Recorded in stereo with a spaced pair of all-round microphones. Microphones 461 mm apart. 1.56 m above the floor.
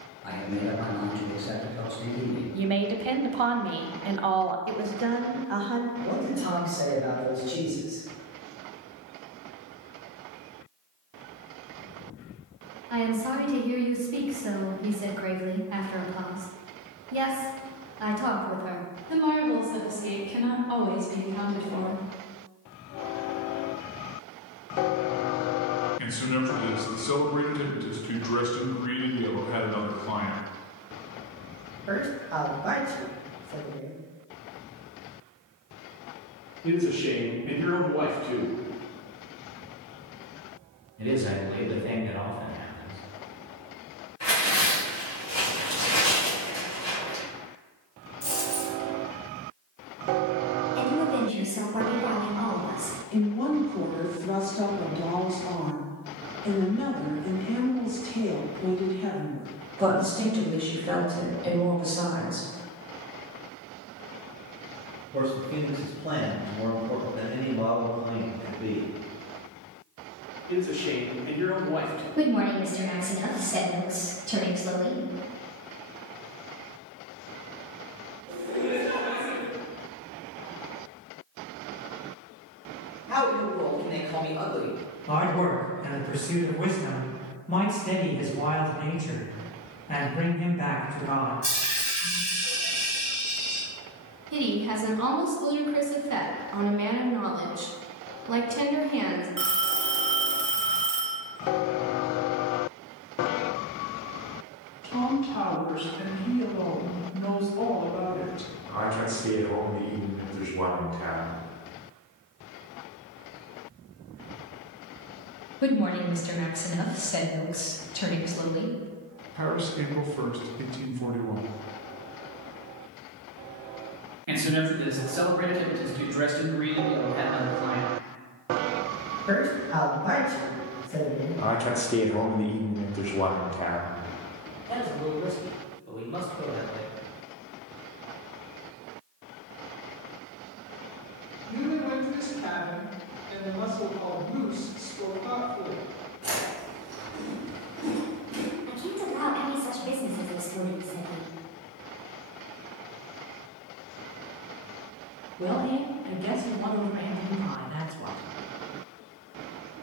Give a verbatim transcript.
I have made up my mind to accept the post in union. You may depend upon me in all. It was done a hundred. What did Tom say about those cheeses? I am sorry to hear you speak so, he said gravely, after a pause. Yes, I talked with her. The marvels of escape cannot always be accounted for. And soon after this, the celebrated hypnotist who dressed in green and yellow had another client. First, I'll bite you, said the mayor. It is a shame, and your own wife, too. It is, I believe, the thing that often happens. And you avenge yourself by reviving all of us. In one quarter thrust up a doll's arm, in another an animal's tail pointed heavenward. But instinctively she felt it, and more besides. Of course, the Phoenix's plan is more important than any model plane could be. It is a shame, and your own wife. Good morning, Mister Maximoff, said Noakes, turning slowly. How in the world can they call me ugly? Hard work and the pursuit of wisdom might steady his wild nature and bring him back to God. Pity has an almost ludicrous effect on a man of knowledge, like tender hands. Tom Towers, and he alone, knows all about it. I can't stay at home even if there's one in town. Good morning, Mister Maximoff, said Noakes, turning slowly. Paris, April first, eighteen forty-one. And soon after this, the celebrated hypnotist who dressed in green and yellow had another client. First, I'll bite you, said the mayor. I can't stay at home in the evening if there's one in town. That is a little risky, but we must go that way. Newman went to his cabin, and the muscle called Moose spoke thoughtfully. I can't allow any such business as exploding, said he. Well, Hank, I guess you want to look at Anthony Pie, that's what.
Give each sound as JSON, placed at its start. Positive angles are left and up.
{"t": 0.2, "sound": "a man speaking", "side_deg": 75, "distance_m": 1.2}
{"t": 2.5, "sound": "a woman speaking", "side_deg": -80, "distance_m": 0.5}
{"t": 4.7, "sound": "a woman speaking", "side_deg": -70, "distance_m": 0.5}
{"t": 6.0, "sound": "a man speaking", "side_deg": -20, "distance_m": 1.8}
{"t": 12.9, "sound": "a woman speaking", "side_deg": -65, "distance_m": 0.7}
{"t": 19.1, "sound": "a woman speaking", "side_deg": -50, "distance_m": 1.1}
{"t": 26.0, "sound": "a man speaking", "side_deg": 50, "distance_m": 0.6}
{"t": 31.9, "sound": "a man speaking", "side_deg": -90, "distance_m": 0.6}
{"t": 36.6, "sound": "a man speaking", "side_deg": 40, "distance_m": 0.9}
{"t": 41.0, "sound": "a man speaking", "side_deg": -50, "distance_m": 1.1}
{"t": 44.2, "sound": "tearing paper", "side_deg": 35, "distance_m": 1.7}
{"t": 48.2, "sound": "a dropped coin", "side_deg": -30, "distance_m": 1.1}
{"t": 50.8, "sound": "a woman speaking", "side_deg": -15, "distance_m": 0.8}
{"t": 53.1, "sound": "a woman speaking", "side_deg": 75, "distance_m": 1.1}
{"t": 59.8, "sound": "a woman speaking", "side_deg": -10, "distance_m": 1.3}
{"t": 65.1, "sound": "a man speaking", "side_deg": -20, "distance_m": 0.9}
{"t": 70.5, "sound": "a man speaking", "side_deg": 80, "distance_m": 0.8}
{"t": 72.2, "sound": "a woman speaking", "side_deg": -15, "distance_m": 1.3}
{"t": 78.3, "sound": "laughter", "side_deg": 5, "distance_m": 1.7}
{"t": 83.1, "sound": "a man speaking", "side_deg": 45, "distance_m": 1.9}
{"t": 85.1, "sound": "a man speaking", "side_deg": 15, "distance_m": 1.3}
{"t": 91.4, "sound": "a dropped coin", "side_deg": 15, "distance_m": 1.3}
{"t": 94.3, "sound": "a woman speaking", "side_deg": -45, "distance_m": 0.6}
{"t": 99.4, "sound": "a phone ringing", "side_deg": -45, "distance_m": 0.5}
{"t": 104.8, "sound": "a woman speaking", "side_deg": 35, "distance_m": 1.2}
{"t": 108.7, "sound": "a man speaking", "side_deg": -50, "distance_m": 1.3}
{"t": 115.6, "sound": "a woman speaking", "side_deg": 60, "distance_m": 0.7}
{"t": 119.3, "sound": "a man speaking", "side_deg": -50, "distance_m": 0.6}
{"t": 124.3, "sound": "a man speaking", "side_deg": -85, "distance_m": 1.1}
{"t": 129.3, "sound": "a man speaking", "side_deg": -15, "distance_m": 1.9}
{"t": 131.4, "sound": "a man speaking", "side_deg": 15, "distance_m": 0.5}
{"t": 134.7, "sound": "a man speaking", "side_deg": 10, "distance_m": 1.4}
{"t": 141.4, "sound": "a woman speaking", "side_deg": 40, "distance_m": 1.5}
{"t": 146.2, "sound": "chewing", "side_deg": -30, "distance_m": 1.6}
{"t": 148.7, "sound": "a woman speaking", "side_deg": 15, "distance_m": 1.6}
{"t": 155.4, "sound": "a woman speaking", "side_deg": -30, "distance_m": 0.7}